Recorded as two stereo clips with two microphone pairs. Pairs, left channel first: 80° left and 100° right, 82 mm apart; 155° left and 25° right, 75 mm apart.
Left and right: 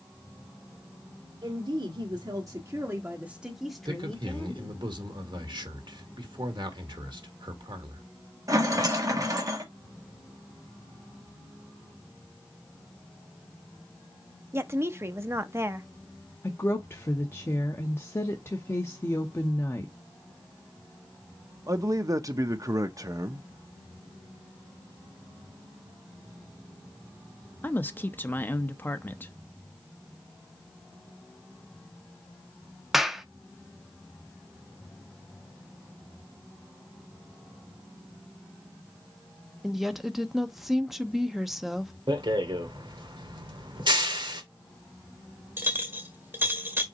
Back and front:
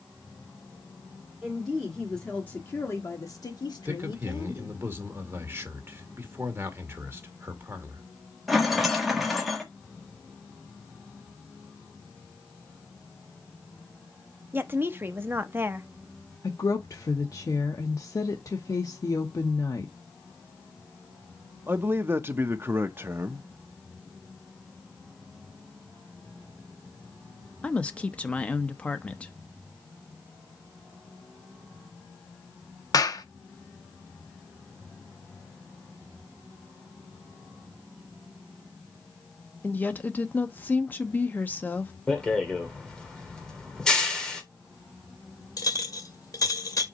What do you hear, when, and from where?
1.4 s a woman speaking: 110° right, 1.8 m; by 4.8 s 145° left, 1.9 m
3.9 s a man speaking: 80° right, 1.8 m
8.5 s a rattle: 110° right, 1.4 m
14.5 s a woman speaking: 65° right, 0.7 m
16.4 s a woman speaking: 130° left, 0.8 m
21.7 s a man speaking: 75° right, 0.7 m
27.6 s a woman speaking: 105° left, 0.6 m
32.9 s a clap: 175° left, 0.7 m
39.6 s a woman speaking: straight behind, 0.7 m
42.1 s a rattle: 120° right, 1.6 m
45.6 s a clink: 165° right, 1.3 m